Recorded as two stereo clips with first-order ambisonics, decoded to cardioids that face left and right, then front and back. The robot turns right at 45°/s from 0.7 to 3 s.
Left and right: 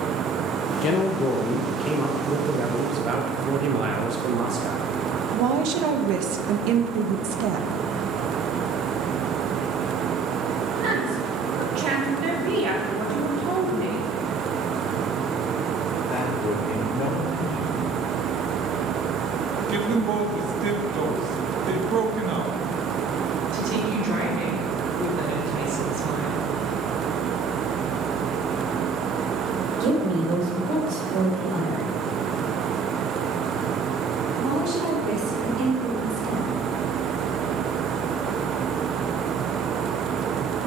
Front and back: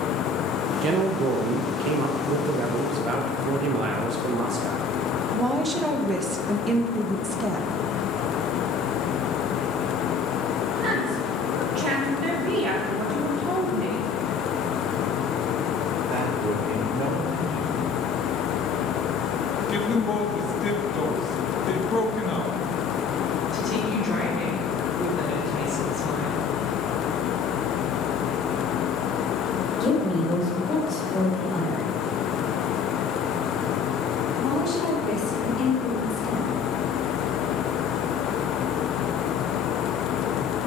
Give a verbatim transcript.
General Gordon came up with the rebels about forty miles from Moscow. Why should I risk an imprudent step? Hans, what chance would there be after what you have told me? That would be nothing. Give them both a stiff dose. They've broken up. To take you driving with an enticing smile. Give me those books for the honor. Why should I risk an imprudent step?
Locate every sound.
0.8 s a man speaking: 130° left, 0.6 m; by 4.9 s 130° right, 0.6 m
5.3 s a woman speaking: 105° right, 0.6 m
10.8 s a woman speaking: 125° right, 2.0 m
16.1 s a man speaking: 140° left, 2.5 m
19.7 s a man speaking: 65° right, 1.2 m
23.5 s a woman speaking: 80° right, 3.5 m
29.8 s a woman speaking: 70° right, 3 m
34.4 s a woman speaking: 60° right, 2.5 m